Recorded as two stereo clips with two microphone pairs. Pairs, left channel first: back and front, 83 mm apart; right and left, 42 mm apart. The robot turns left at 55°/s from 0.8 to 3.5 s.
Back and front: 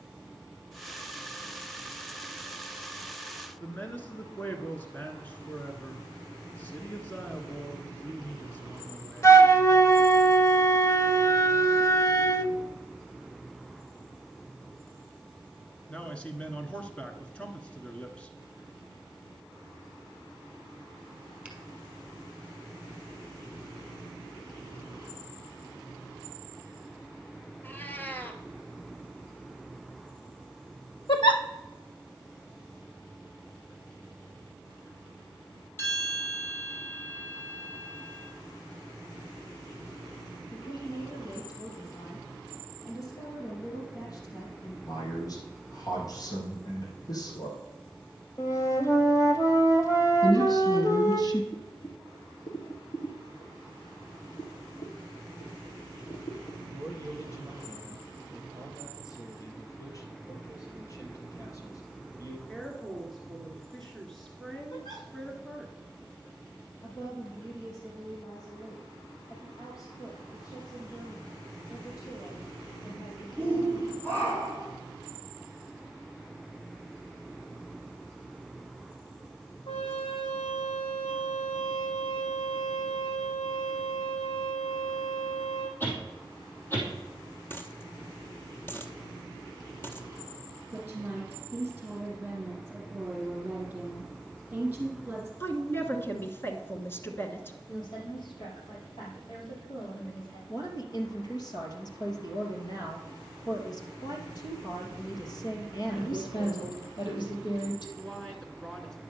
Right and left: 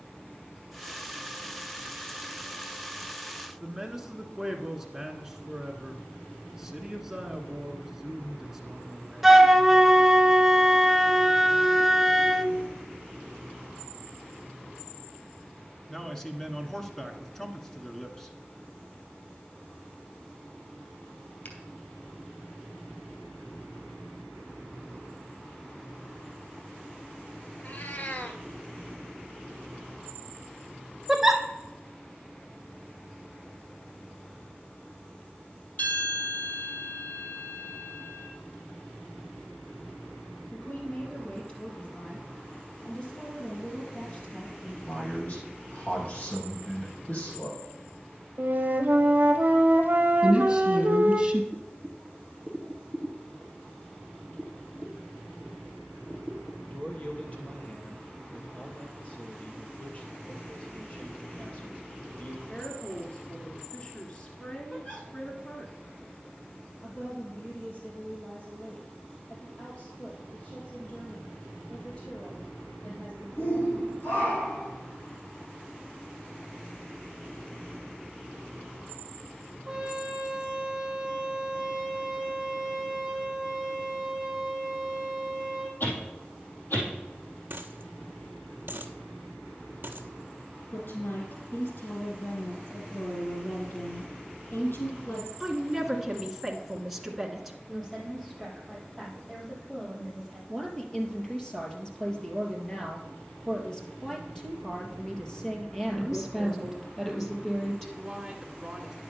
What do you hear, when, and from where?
3.6 s a man speaking: 160° left, 1.4 m
9.2 s a flute: 170° left, 0.6 m
15.9 s a man speaking: 135° right, 1.1 m
21.4 s a finger snap: 80° right, 2 m
27.6 s a cat meowing: 120° right, 0.9 m
31.1 s a giggle: 175° left, 1.0 m
35.8 s a bell: 125° right, 4 m
40.5 s a woman speaking: 145° right, 4 m
44.9 s a man speaking: 140° right, 4.5 m
48.4 s a flute: 130° left, 1.4 m
50.2 s a woman speaking: 160° left, 2.5 m
51.5 s boiling: straight behind, 2.5 m
56.6 s a man speaking: 140° right, 3 m
62.5 s a woman speaking: 100° right, 1.5 m
64.7 s a giggle: 155° right, 5 m
66.8 s a woman speaking: 145° right, 3 m
73.4 s a shout: 115° right, 4 m
79.7 s a trumpet: 175° left, 2.5 m
85.8 s a whoosh: 120° right, 3 m
87.5 s a dropped coin: 115° left, 1.0 m
90.7 s a woman speaking: 75° right, 3.5 m
95.4 s a woman speaking: 175° left, 1.2 m
97.7 s a woman speaking: 165° right, 5 m
100.5 s a woman speaking: 160° right, 2.5 m
105.9 s a woman speaking: 175° right, 2.5 m
108.0 s a woman speaking: 105° left, 1.3 m